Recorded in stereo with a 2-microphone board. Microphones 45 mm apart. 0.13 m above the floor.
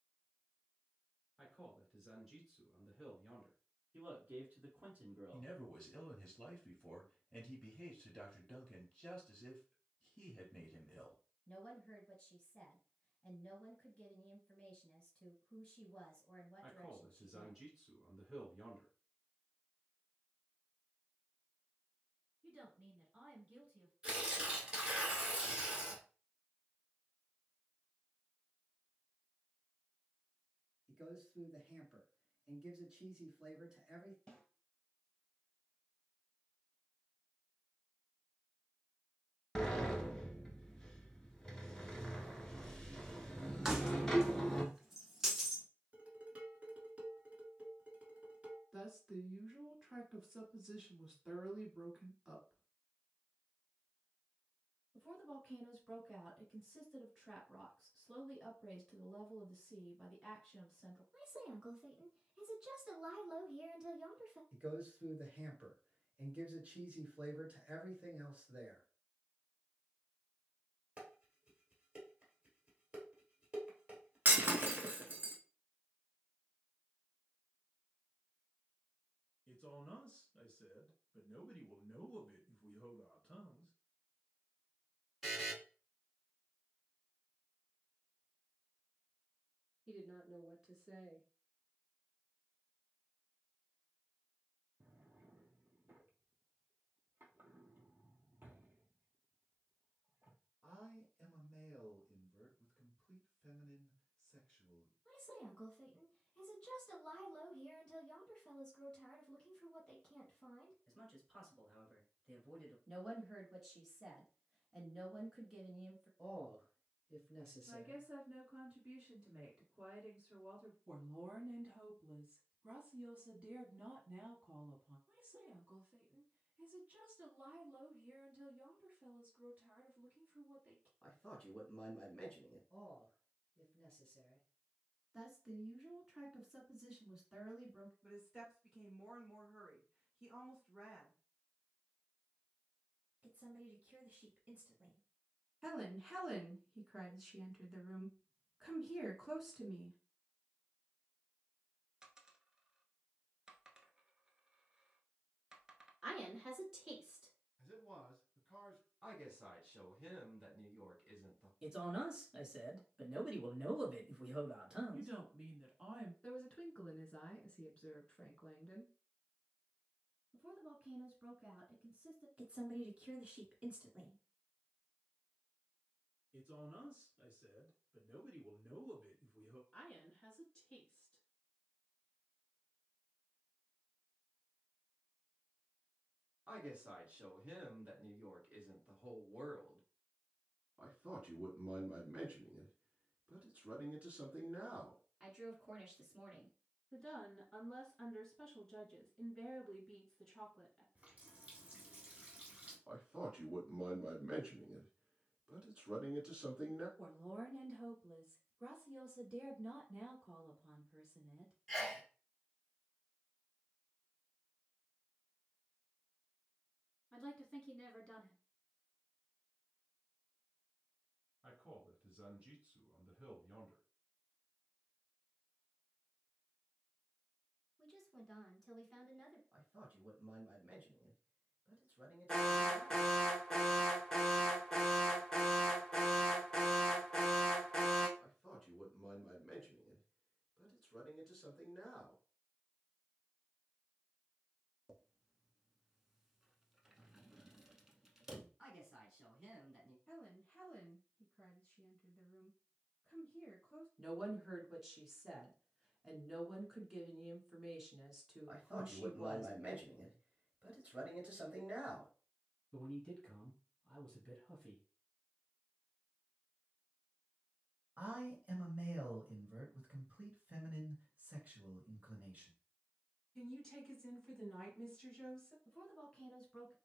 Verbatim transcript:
I called at the Zanjitsu on the hill yonder. He gave to the Quentin girl. He never was ill in his life before, and he behaves to Doctor Duncan just as if he had made him ill. No one heard what she said, and no one could get any information as to who she was or in what I direction. I called at the Zanjitsu on the hill yonder. You don't mean that I am guilty of... He goes through the hamper and gives a cheesy flavor to everything. Thus, the usual track of supposition was thoroughly broken up. Before the volcanoes broke out, it consisted of trap rocks, slowly upraised to the level of the sea by the action of the central... I say, Uncle Phaeton, is it just to lie low here until yonder... He goes through the hamper and gives a cheesy flavor to everything else there. It's on us, I said, but nobody will know of it if we hold our tongues. He did not know what to say. I am a male invert with complete feminine sexual... I say, Uncle Phaeton, is it just to lie low here until yonder fellows grow tired of looking for what they can't find? As much as possible, however, they avoided... No one heard what she said, and no one could get any information. Oh, if necessary. I guess I've no contribution to make to quieting Sir Walter... Forlorn and hopeless, Graciosa dared not now call upon... I say, Uncle Phaeton, is it just to lie low here until yonder fellows grow tired of looking for what they can... I thought you wouldn't mind my mentioning it. All, if necessary. Thus, the usual track of supposition was thoroughly broken. But his steps became more and more hurried. He almost ran. Get somebody to cure the sheep instantly. Helen, Helen, he cried as she entered the room. Come here, close to me. Ian has a taste. As it was, the cars... I guess I'd show him that New York isn't the... It's on us, I said, but nobody will know of it if we hold our tongues. You don't mean that I'm... There was a twinkle in his eye as he observed Frank Langdon. Before the volcanoes broke out, it consisted... Get somebody to cure the sheep instantly. It's on us, I said, but nobody will know of it if we hope... Ian has a taste. I guess I'd show him that New York isn't the whole world. I thought you wouldn't mind my mentioning it, but it's running into something now. I drove Cornish this morning. The done, unless under special judges, invariably beats the chocolate. I thought you wouldn't mind my mentioning it, but it's running into something now. Forlorn and hopeless, Graciosa dared not now call upon Personette. I'd like to think he'd never done it. I called at the Zanjitsu on the hill yonder. We just went on until we found another... I thought you wouldn't mind my mentioning it, but it's running into... I thought you wouldn't mind my mentioning it, but it's running into something now. I guess I'd show him that... Helen, Helen, he cried as she entered the room. Come here, close... No one heard what she said, and no one could give any information as to I thought who you she wouldn't was. mind my mentioning it, but it's running into something now. But when he did come, I was a bit huffy. I am a male invert with complete feminine sexual inclination. Can you take us in for the night, Mister Joseph? Before the volcanoes broke...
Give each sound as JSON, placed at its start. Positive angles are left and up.
{"t": 1.4, "sound": "a man speaking", "side_deg": -5, "distance_m": 1.7}
{"t": 3.9, "sound": "a man speaking", "side_deg": -30, "distance_m": 1.2}
{"t": 5.3, "sound": "a man speaking", "side_deg": 15, "distance_m": 1.6}
{"t": 11.5, "sound": "a woman speaking", "side_deg": 15, "distance_m": 1.5}
{"t": 16.6, "sound": "a man speaking", "side_deg": -5, "distance_m": 1.8}
{"t": 22.4, "sound": "a woman speaking", "side_deg": -30, "distance_m": 2.5}
{"t": 24.0, "sound": "tearing paper", "side_deg": -20, "distance_m": 1.9}
{"t": 30.9, "sound": "a man speaking", "side_deg": -15, "distance_m": 1.2}
{"t": 34.3, "sound": "a snare drum", "side_deg": 20, "distance_m": 1.3}
{"t": 39.5, "sound": "a sliding door", "side_deg": 15, "distance_m": 0.7}
{"t": 43.6, "sound": "keys jangling", "side_deg": -10, "distance_m": 1.0}
{"t": 45.9, "sound": "dishes clattering", "side_deg": -30, "distance_m": 1.1}
{"t": 48.7, "sound": "a woman speaking", "side_deg": -10, "distance_m": 1.5}
{"t": 54.9, "sound": "a woman speaking", "side_deg": -5, "distance_m": 2.0}
{"t": 61.1, "sound": "a woman speaking", "side_deg": -15, "distance_m": 1.1}
{"t": 64.5, "sound": "a man speaking", "side_deg": -30, "distance_m": 1.5}
{"t": 71.0, "sound": "dishes clattering", "side_deg": -25, "distance_m": 1.6}
{"t": 74.2, "sound": "breaking glass", "side_deg": -45, "distance_m": 0.8}
{"t": 79.5, "sound": "a man speaking", "side_deg": 25, "distance_m": 1.6}
{"t": 85.2, "sound": "a buzzer", "side_deg": -5, "distance_m": 1.7}
{"t": 89.9, "sound": "a woman speaking", "side_deg": -10, "distance_m": 1.5}
{"t": 94.8, "sound": "a drawer", "side_deg": -55, "distance_m": 0.8}
{"t": 100.6, "sound": "a man speaking", "side_deg": 10, "distance_m": 1.3}
{"t": 105.0, "sound": "a woman speaking", "side_deg": 15, "distance_m": 1.6}
{"t": 110.9, "sound": "a man speaking", "side_deg": 0, "distance_m": 1.8}
{"t": 112.9, "sound": "a woman speaking", "side_deg": -5, "distance_m": 1.2}
{"t": 116.2, "sound": "a man speaking", "side_deg": 5, "distance_m": 1.8}
{"t": 117.6, "sound": "a woman speaking", "side_deg": -20, "distance_m": 1.4}
{"t": 120.9, "sound": "a woman speaking", "side_deg": -30, "distance_m": 1.8}
{"t": 125.1, "sound": "a woman speaking", "side_deg": -30, "distance_m": 1.9}
{"t": 131.0, "sound": "a man speaking", "side_deg": 20, "distance_m": 1.5}
{"t": 132.7, "sound": "a man speaking", "side_deg": 15, "distance_m": 1.9}
{"t": 135.1, "sound": "a woman speaking", "side_deg": -10, "distance_m": 1.4}
{"t": 138.0, "sound": "a woman speaking", "side_deg": -10, "distance_m": 1.9}
{"t": 143.2, "sound": "a woman speaking", "side_deg": -35, "distance_m": 1.9}
{"t": 145.6, "sound": "a woman speaking", "side_deg": -5, "distance_m": 1.1}
{"t": 152.0, "sound": "a dropped coin", "side_deg": -15, "distance_m": 0.6}
{"t": 156.0, "sound": "a woman speaking", "side_deg": -15, "distance_m": 1.9}
{"t": 157.6, "sound": "a man speaking", "side_deg": 5, "distance_m": 2.0}
{"t": 159.0, "sound": "a woman speaking", "side_deg": -15, "distance_m": 2.0}
{"t": 161.6, "sound": "a man speaking", "side_deg": -20, "distance_m": 1.1}
{"t": 164.9, "sound": "a woman speaking", "side_deg": -10, "distance_m": 1.2}
{"t": 166.2, "sound": "a woman speaking", "side_deg": 25, "distance_m": 1.4}
{"t": 170.3, "sound": "a woman speaking", "side_deg": -25, "distance_m": 2.0}
{"t": 172.4, "sound": "a woman speaking", "side_deg": -25, "distance_m": 1.2}
{"t": 176.3, "sound": "a man speaking", "side_deg": -20, "distance_m": 1.6}
{"t": 179.7, "sound": "a woman speaking", "side_deg": 20, "distance_m": 1.4}
{"t": 186.5, "sound": "a woman speaking", "side_deg": -30, "distance_m": 1.3}
{"t": 190.8, "sound": "a man speaking", "side_deg": -30, "distance_m": 1.9}
{"t": 195.2, "sound": "a woman speaking", "side_deg": -15, "distance_m": 1.4}
{"t": 196.9, "sound": "a woman speaking", "side_deg": 10, "distance_m": 1.4}
{"t": 200.9, "sound": "a running tap", "side_deg": -30, "distance_m": 1.5}
{"t": 202.9, "sound": "a man speaking", "side_deg": -20, "distance_m": 1.2}
{"t": 207.0, "sound": "a woman speaking", "side_deg": -15, "distance_m": 1.8}
{"t": 211.7, "sound": "a sneeze", "side_deg": 5, "distance_m": 1.2}
{"t": 217.1, "sound": "a woman speaking", "side_deg": 15, "distance_m": 1.6}
{"t": 221.4, "sound": "a man speaking", "side_deg": -30, "distance_m": 2.0}
{"t": 227.8, "sound": "a woman speaking", "side_deg": 5, "distance_m": 1.1}
{"t": 229.5, "sound": "a man speaking", "side_deg": -40, "distance_m": 1.5}
{"t": 232.3, "sound": "an alarm", "side_deg": 15, "distance_m": 1.0}
{"t": 238.2, "sound": "a man speaking", "side_deg": 0, "distance_m": 1.5}
{"t": 244.9, "sound": "a drawer", "side_deg": -10, "distance_m": 0.7}
{"t": 248.6, "sound": "a woman speaking", "side_deg": -5, "distance_m": 1.8}
{"t": 250.1, "sound": "a woman speaking", "side_deg": 20, "distance_m": 1.4}
{"t": 254.0, "sound": "a woman speaking", "side_deg": -5, "distance_m": 1.1}
{"t": 258.5, "sound": "a man speaking", "side_deg": -25, "distance_m": 2.0}
{"t": 262.7, "sound": "a man speaking", "side_deg": 5, "distance_m": 2.0}
{"t": 268.0, "sound": "a man speaking", "side_deg": -35, "distance_m": 1.4}
{"t": 273.4, "sound": "a woman speaking", "side_deg": 15, "distance_m": 1.7}
{"t": 275.6, "sound": "a woman speaking", "side_deg": 20, "distance_m": 1.4}